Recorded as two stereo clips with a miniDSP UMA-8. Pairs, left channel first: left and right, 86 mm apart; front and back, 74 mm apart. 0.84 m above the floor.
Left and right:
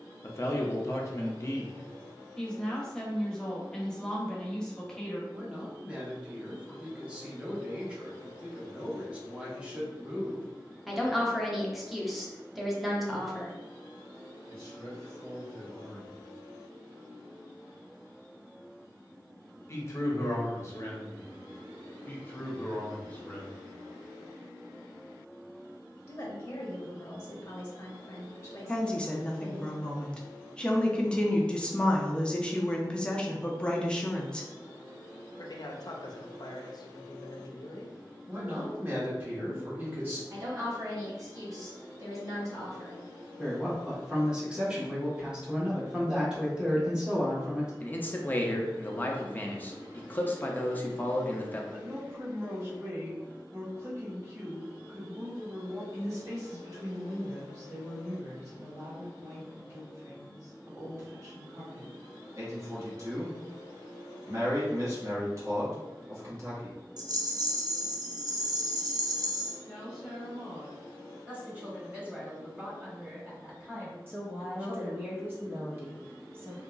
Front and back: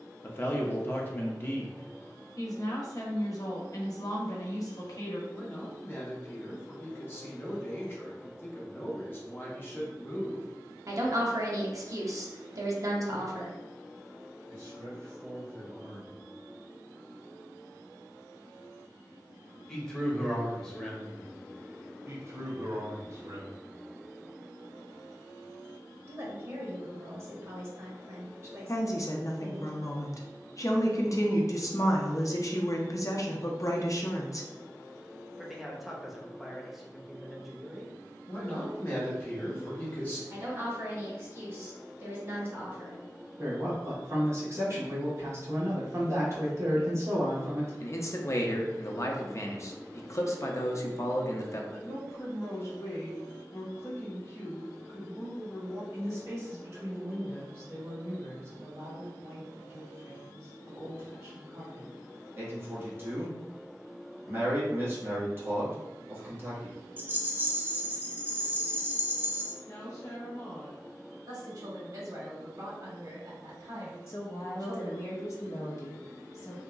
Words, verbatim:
A valuable document indeed. He is now seven years old and has long been a useful caterer. Why not? Demanded Peter, for he could see no danger and could think of no reason why he shouldn't move. I don't offer any excuse. There is none to offer. A swift folded arm. He threw her arms around me. He threw her arms around me. Do let me carry you, little girl, said Polly's kind friend, persuasively. Pansy said nothing for a moment. She only continued to smile as if she were in possession of a bright assurance. Working out a tuck doesn't require any superhuman ingenuity. Why not? Demanded Peter, for he could see. I don't offer any excuse. There is none to offer. Very well, but from this exception we will pass to another, from that to a third, and so on from it. An instant later, and the light had vanished, eclipsed by those who followed in the fel- But no primrose wave or clicking cube could woo the remote. In the spaces between the windows there were mirrors of elaborate white gilt frames of old-fashioned carving. eighteen forty-two. Married Miss Mary Todd of Kentucky. Now, Sarah Maud. Thus the children of Israel were brought under at that time. So wild and weird was the melody, so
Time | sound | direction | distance
0.2 | a man speaking | 50° left | 0.5 m
2.4 | a woman speaking | 10° left | 0.9 m
5.3 | a man speaking | 25° right | 0.9 m
10.9 | a woman speaking | 175° right | 0.7 m
14.5 | a man speaking | 145° right | 1.6 m
19.7 | a man speaking | 75° left | 0.8 m
22.1 | a man speaking | 150° left | 0.9 m
26.1 | a woman speaking | 145° left | 0.8 m
28.7 | a woman speaking | 15° left | 0.6 m
35.4 | a man speaking | 90° left | 0.6 m
38.3 | a man speaking | 45° right | 1.2 m
40.3 | a woman speaking | 125° right | 1.9 m
43.4 | a man speaking | 165° right | 1.2 m
47.8 | a man speaking | 30° left | 0.5 m
51.7 | a woman speaking | 40° right | 1.0 m
55.9 | a woman speaking | 125° right | 1.7 m
62.4 | a man speaking | 130° right | 1.3 m
67.0 | a rattle | 120° right | 0.5 m
69.7 | a woman speaking | 15° right | 1.0 m
71.3 | a woman speaking | 160° right | 1.6 m
74.1 | a woman speaking | 35° right | 0.5 m